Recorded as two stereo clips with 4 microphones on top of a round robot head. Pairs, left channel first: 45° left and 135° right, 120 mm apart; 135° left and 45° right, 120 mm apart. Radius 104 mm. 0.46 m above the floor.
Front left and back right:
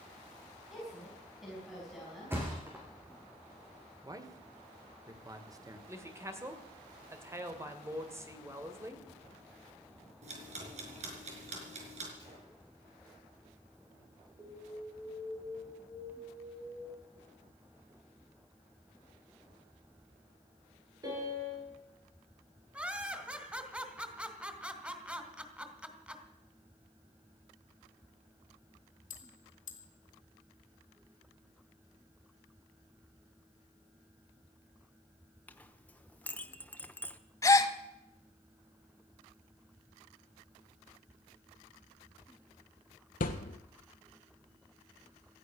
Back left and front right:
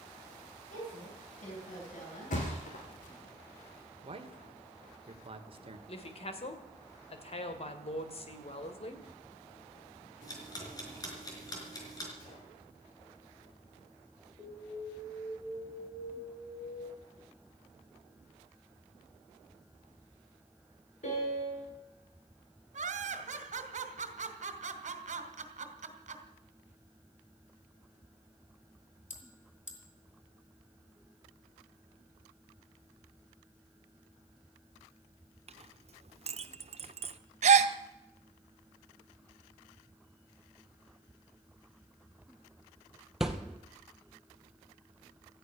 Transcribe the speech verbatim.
Wife? Replied the stern Liffey Castle, a tale by Lord C. Wellesley.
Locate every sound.
0.7 s a woman speaking: 135° left, 5 m
2.3 s a thud: 155° left, 4.5 m
4.0 s a man speaking: 80° right, 2 m
5.9 s a woman speaking: 160° left, 2.5 m
10.2 s ticking: 165° right, 4.5 m
12.2 s a gunshot: 175° right, 9 m
14.4 s an alarm: 170° left, 3.5 m
21.0 s a piano: 165° left, 6.5 m
22.7 s laughter: 55° right, 2.5 m
29.1 s a bell: 60° left, 3.5 m
35.5 s a clink: 30° right, 1.1 m
37.4 s a gasp: 20° right, 1.1 m
43.2 s a thud: 40° left, 1.3 m